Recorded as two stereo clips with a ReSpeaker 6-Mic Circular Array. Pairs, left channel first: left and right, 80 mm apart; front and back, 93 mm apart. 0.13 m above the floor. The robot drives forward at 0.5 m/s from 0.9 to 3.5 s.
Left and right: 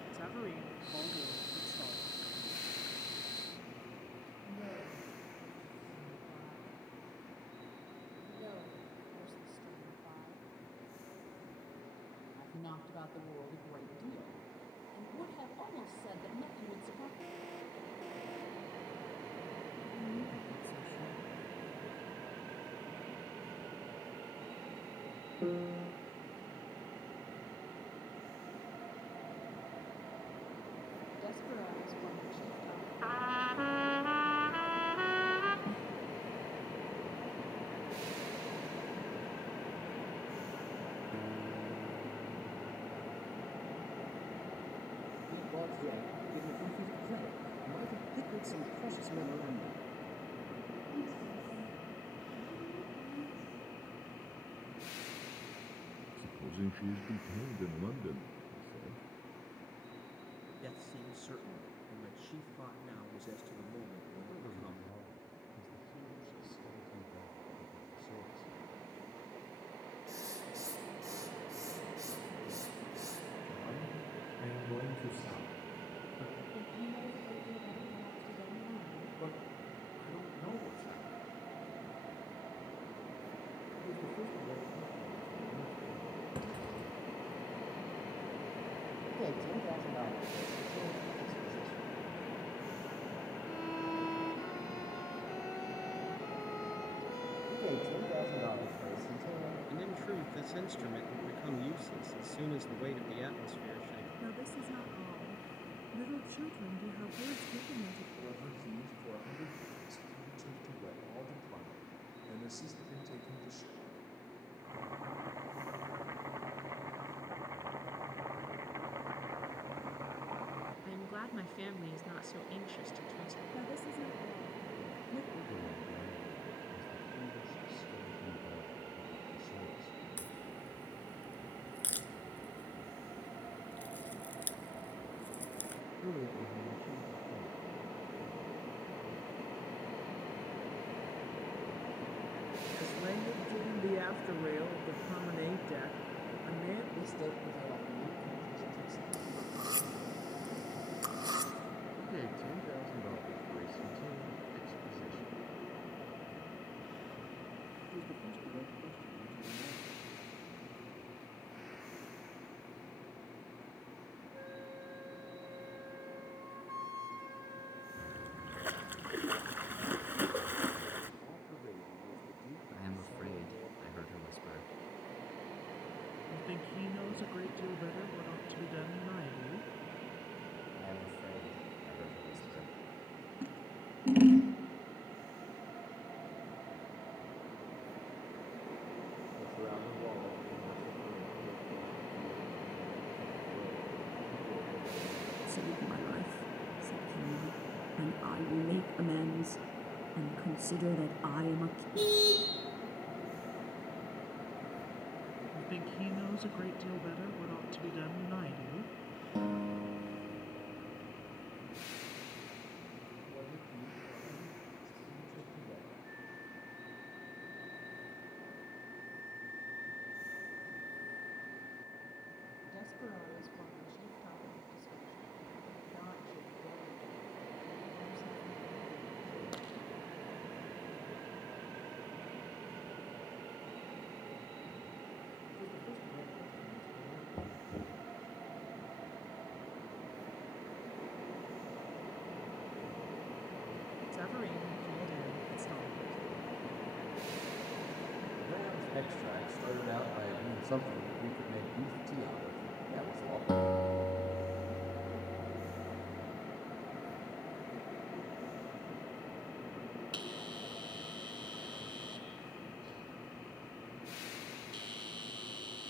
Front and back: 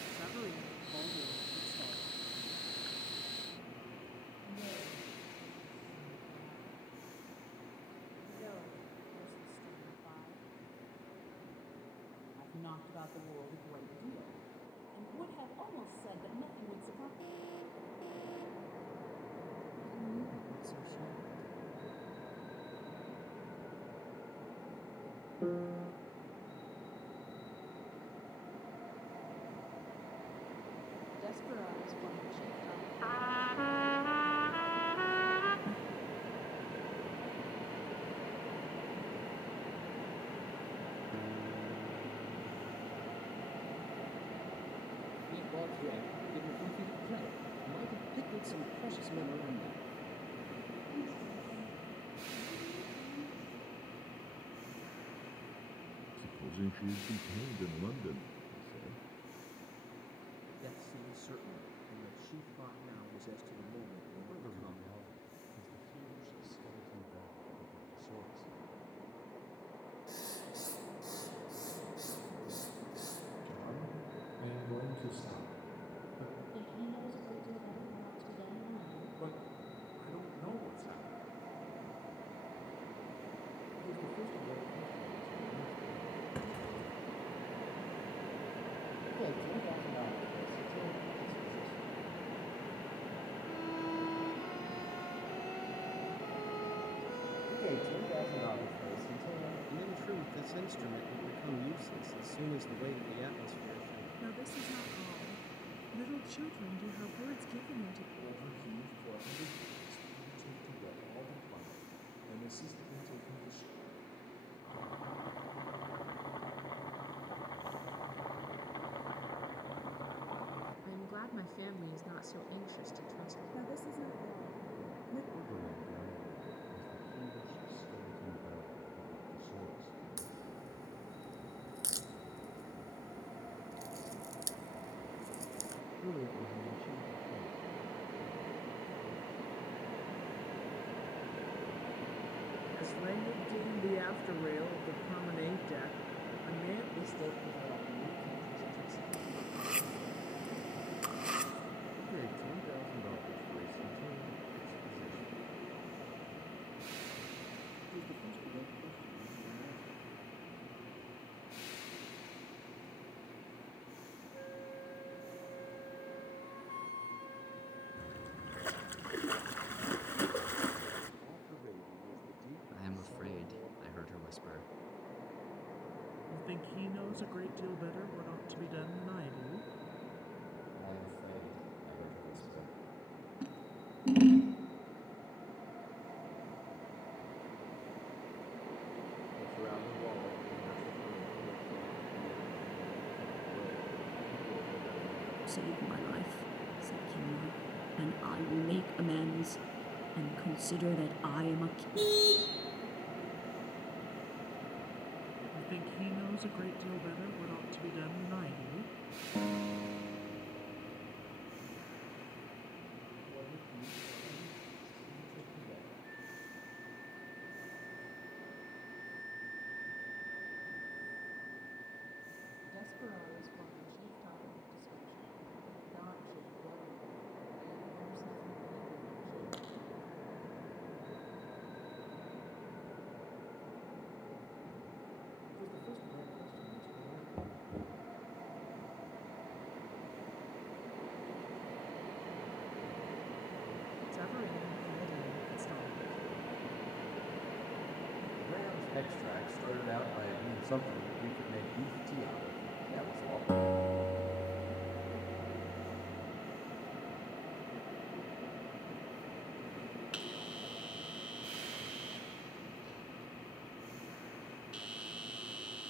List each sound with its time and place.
0.1 s a woman speaking: 150° left, 1.3 m; by 2.3 s 165° left, 1.8 m
4.4 s a woman speaking: 20° left, 7 m
8.3 s a woman speaking: 60° right, 4 m
12.3 s a woman speaking: 65° left, 4 m
17.2 s an alarm: straight ahead, 3.5 m
19.8 s a woman speaking: 30° left, 2 m
25.4 s a piano: 105° right, 0.9 m
31.1 s a woman speaking: 100° left, 5 m
33.0 s a trumpet: 35° right, 1.8 m
35.7 s a snare drum: 75° left, 6.5 m
41.1 s a guitar: 140° right, 0.7 m
45.2 s a man speaking: 125° right, 2 m
50.9 s a woman speaking: 45° left, 7 m
56.2 s a man speaking: 50° right, 1.5 m
60.6 s a man speaking: 175° right, 1.9 m
64.3 s a man speaking: 90° left, 4.5 m
70.1 s writing: 45° right, 4 m
73.5 s a man speaking: 25° left, 9 m
76.4 s a woman speaking: 25° left, 5 m
79.2 s a man speaking: 60° left, 7.5 m
83.8 s a man speaking: 35° left, 5 m
86.3 s a clunk: 80° right, 7 m
89.1 s a man speaking: 10° left, 6 m
93.5 s a violin: 50° left, 5 m
97.5 s a man speaking: 45° right, 8 m
99.7 s a man speaking: 170° right, 1.4 m
104.2 s a woman speaking: 95° right, 1.1 m
108.2 s a man speaking: straight ahead, 5.5 m
114.6 s boiling: 40° right, 0.9 m
120.8 s a woman speaking: 10° left, 1.6 m
123.5 s a woman speaking: 45° left, 2 m
125.3 s a man speaking: 75° left, 4.5 m
130.2 s a crack: 150° left, 0.6 m
136.0 s a man speaking: 65° right, 1.3 m
142.8 s a woman speaking: 50° right, 1.9 m
146.9 s a woman speaking: 55° left, 6 m
149.1 s cutlery clinking: 100° right, 1.6 m
152.0 s a man speaking: 155° left, 1.4 m
157.9 s a man speaking: 170° right, 2 m
164.3 s a flute: 35° right, 5 m
168.0 s a splash: 45° right, 1.5 m
171.2 s a man speaking: 140° left, 2.0 m
172.7 s a man speaking: 80° left, 1.2 m
176.3 s a woman speaking: 135° right, 1.4 m
180.7 s a man speaking: 5° left, 8 m
183.4 s scissors: 120° right, 1.8 m
189.4 s a man speaking: 60° right, 4.5 m
195.5 s a woman speaking: 90° right, 1.2 m
201.9 s a car horn: 115° left, 4.5 m
205.5 s a woman speaking: 140° left, 1.6 m
209.3 s a guitar: 75° right, 3.5 m
213.3 s a man speaking: 50° left, 8.5 m
216.0 s a flute: 75° right, 1.6 m
222.6 s a woman speaking: 120° left, 6 m
229.5 s a clap: 60° left, 4.5 m
235.5 s a man speaking: 45° left, 5 m
237.3 s knocking: 110° left, 1.8 m
244.1 s a woman speaking: 170° right, 1.5 m
248.5 s a man speaking: 50° right, 7 m
253.5 s a guitar: 65° left, 3 m
260.1 s a bell: 100° right, 4 m